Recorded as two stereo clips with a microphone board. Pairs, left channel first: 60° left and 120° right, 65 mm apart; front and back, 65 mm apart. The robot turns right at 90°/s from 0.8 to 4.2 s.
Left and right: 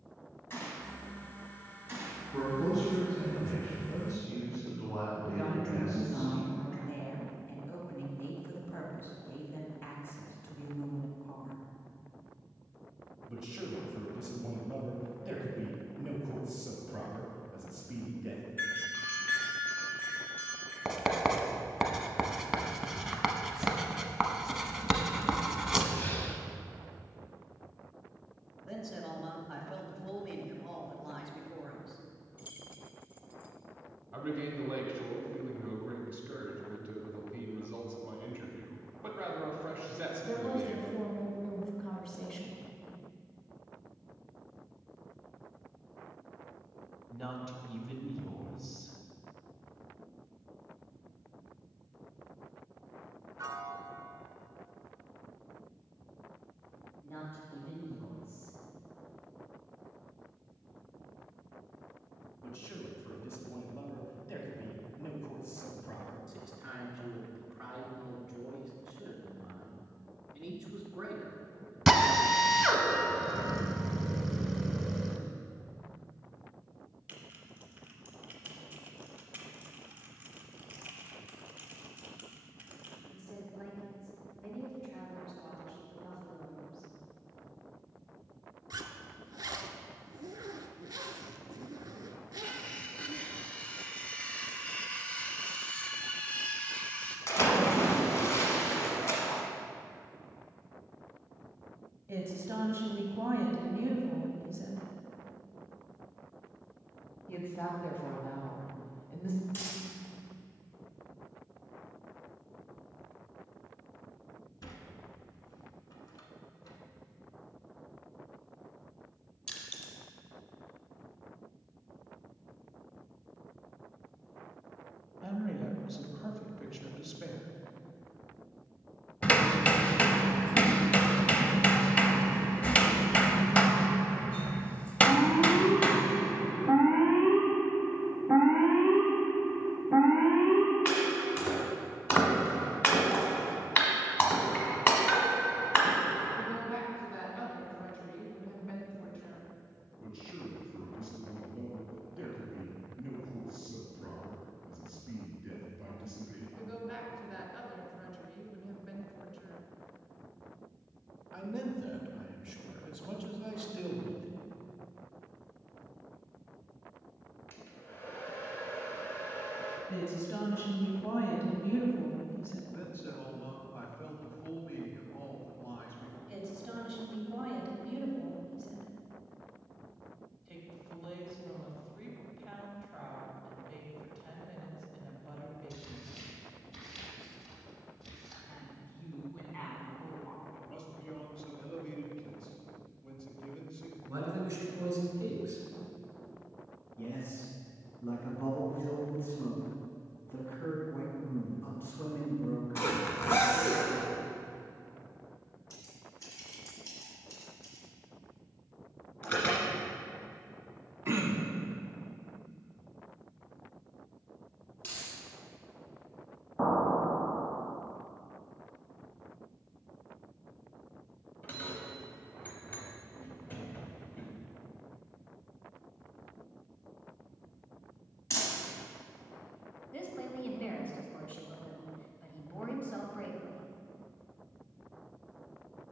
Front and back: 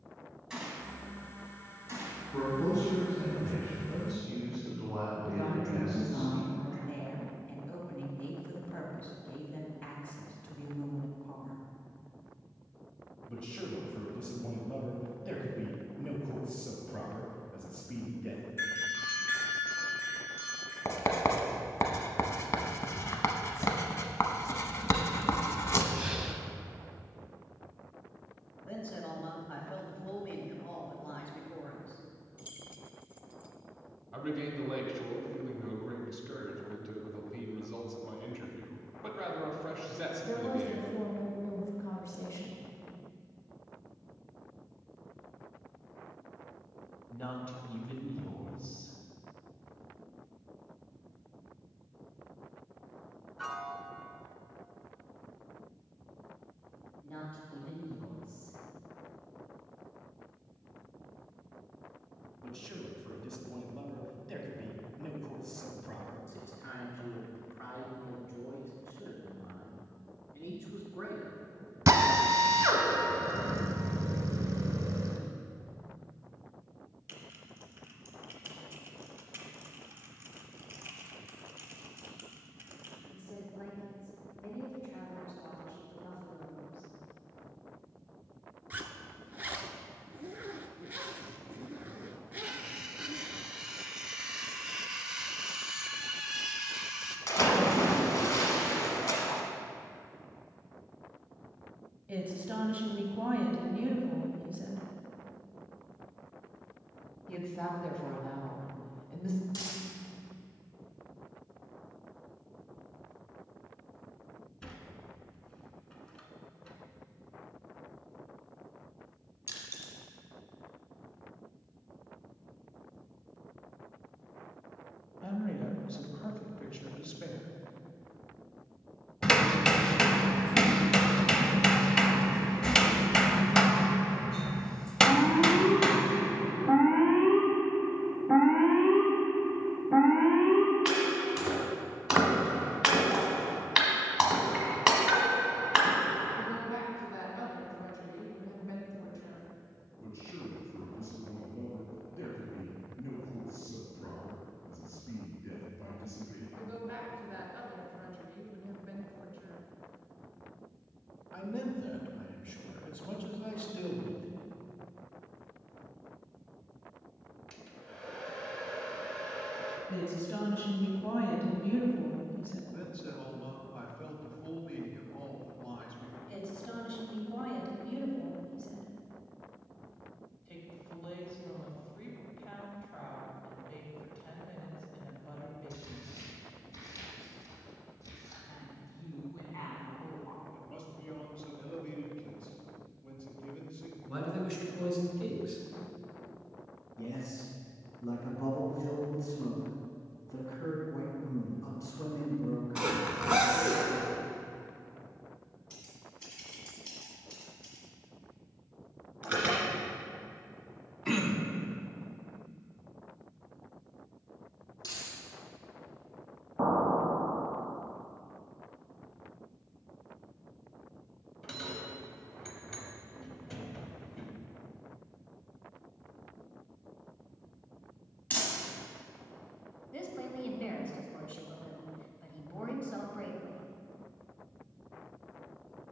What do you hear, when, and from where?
0.5 s a gunshot: 105° left, 1.4 m; by 2.3 s 125° right, 1.4 m
2.3 s a man speaking: 70° right, 1.6 m; by 6.2 s 100° left, 1.6 m
5.2 s a woman speaking: 15° right, 2.5 m
6.9 s a woman speaking: 50° left, 1.5 m
13.3 s a man speaking: 50° right, 1.1 m
18.6 s a doorbell: 15° left, 2.0 m
20.9 s writing: 40° right, 0.6 m
25.9 s breathing: 110° left, 0.6 m
28.6 s a man speaking: 40° right, 1.1 m
32.4 s keys jangling: 150° right, 0.7 m
34.1 s a man speaking: 105° right, 0.9 m
40.2 s a woman speaking: 20° right, 1.6 m
47.1 s a woman speaking: 30° right, 1.1 m
53.4 s a piano: 90° right, 0.5 m
57.0 s a woman speaking: 55° left, 1.6 m
62.4 s a man speaking: 80° left, 1.4 m
66.3 s a man speaking: 40° right, 2 m
71.9 s a drill: 150° left, 0.8 m
77.1 s typing on a keyboard: 160° right, 0.8 m
83.1 s a woman speaking: 25° right, 1.6 m
88.7 s a zipper: 115° right, 0.6 m
92.4 s cutlery clinking: 110° left, 0.6 m
97.3 s a splash: 25° left, 1.0 m
102.1 s a woman speaking: 125° right, 1.1 m
107.3 s a woman speaking: 65° left, 1.0 m
109.5 s a dropped coin: 5° left, 1.9 m
114.6 s a sliding door: 75° left, 0.9 m
119.5 s crushing: 130° left, 1.2 m
125.2 s a woman speaking: 30° right, 1.0 m
129.2 s hammering: 60° left, 0.6 m
135.0 s an alarm: 110° right, 1.6 m
140.8 s chopping: 105° left, 1.5 m
146.4 s a woman speaking: 5° right, 2.5 m
150.0 s a man speaking: 40° right, 2.5 m
156.6 s a woman speaking: 155° left, 1.5 m
161.3 s a man speaking: 50° right, 1.1 m
167.5 s a hair dryer: 70° left, 1.0 m
169.9 s a woman speaking: 45° left, 1.5 m
172.7 s a man speaking: 60° left, 1.4 m
176.3 s a woman speaking: 55° right, 1.5 m
180.4 s a woman speaking: 45° right, 1.6 m
185.7 s tearing paper: 25° right, 3 m
188.5 s a woman speaking: straight ahead, 1.9 m
190.5 s a man speaking: 10° left, 1.1 m
194.1 s a man speaking: 85° right, 2 m
197.0 s a man speaking: 15° left, 1.8 m
202.8 s a zipper: 110° left, 1.0 m
205.7 s scissors: 75° left, 2 m
209.2 s an alarm: 115° left, 2 m
211.1 s throat clearing: 80° right, 0.8 m
214.8 s a dropped coin: straight ahead, 2.5 m
216.6 s an explosion: 135° left, 1.0 m
221.4 s a bell: 80° left, 1.0 m
228.3 s crumpling: 55° left, 1.4 m
229.9 s a woman speaking: 30° left, 1.1 m